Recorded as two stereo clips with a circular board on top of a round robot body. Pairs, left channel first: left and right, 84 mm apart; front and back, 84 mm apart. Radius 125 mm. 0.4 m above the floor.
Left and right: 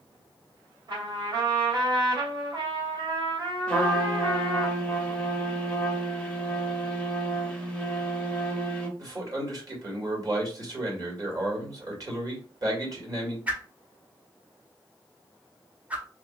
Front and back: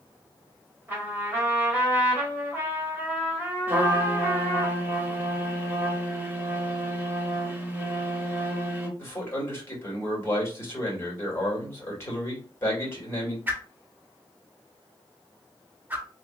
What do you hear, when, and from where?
0.9 s a trumpet: 110° right, 2.0 m
3.7 s a trumpet: 150° left, 1.0 m
9.0 s a man speaking: 55° right, 2 m
13.5 s a whoosh: 140° right, 1.0 m